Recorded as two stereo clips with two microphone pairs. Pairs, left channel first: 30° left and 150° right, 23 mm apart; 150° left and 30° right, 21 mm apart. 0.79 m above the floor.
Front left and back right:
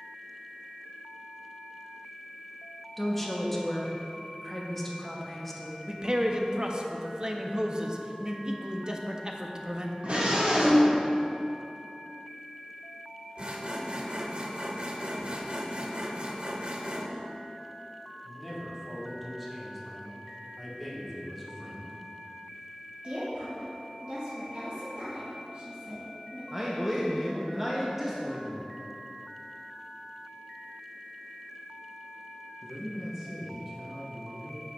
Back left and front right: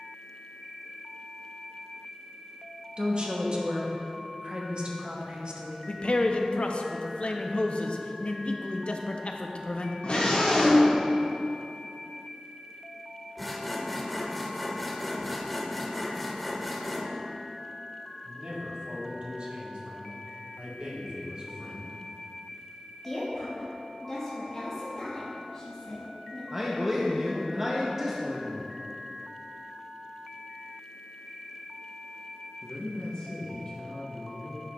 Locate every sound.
3.0 s a woman speaking: 55° right, 0.9 m
5.9 s a man speaking: 155° left, 0.6 m
10.0 s a scream: straight behind, 1.5 m
13.4 s sawing: 125° right, 0.6 m
18.2 s a man speaking: 65° right, 1.5 m
23.0 s a woman speaking: 145° right, 1.2 m
26.5 s a man speaking: 90° right, 0.7 m
32.6 s a man speaking: 150° left, 0.9 m